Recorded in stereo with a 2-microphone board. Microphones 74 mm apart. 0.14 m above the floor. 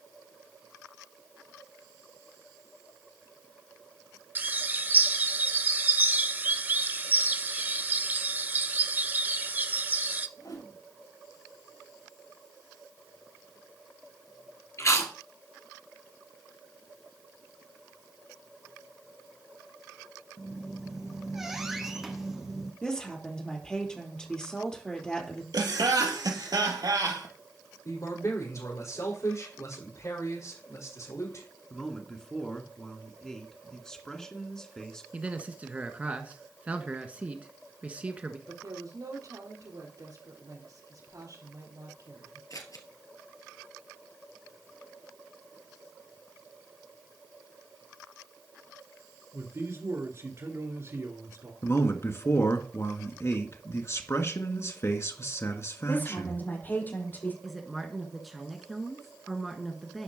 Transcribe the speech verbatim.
This happened to my patron to be sold for a debt of a... The barbarians were less selfish, less imperious, less dissolute. The moment before, while he ate, the expression in his face... He then assisted her across, found her a seat, received her... But there was no time to work desperate lengths. His passion might not carry him. With these words, he turned on his heel and stopped. The moment before, while he ate, the expression in his face was satisfaction. This happened to my patron to be... Is it Martin of the China Kilns or Martin of the Bay?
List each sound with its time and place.
4.3 s a bird: 25° right (ahead or behind), 0.6 m
10.4 s a whoosh: 60° left (ahead or behind), 7.5 m
14.8 s chewing: 45° left (ahead or behind), 2.5 m
20.4 s a squeak: 5° right (ahead or behind), 1.8 m
22.8 s a woman speaking: 10° left (ahead or behind), 3.5 m
25.5 s laughter: 65° right (ahead or behind), 3 m
27.9 s a man speaking: 45° left (ahead or behind), 5 m
31.7 s a man speaking: 10° left (ahead or behind), 1.9 m
35.1 s a man speaking: 20° right (ahead or behind), 1.6 m
38.5 s a woman speaking: 55° right (ahead or behind), 3.5 m
42.5 s scissors: 55° left (ahead or behind), 1.7 m
49.3 s a man speaking: 40° right (ahead or behind), 2.5 m
51.6 s a man speaking: 40° left (ahead or behind), 1.7 m
55.9 s a woman speaking: 30° left (ahead or behind), 4.5 m
57.4 s a woman speaking: centre (ahead or behind), 1.6 m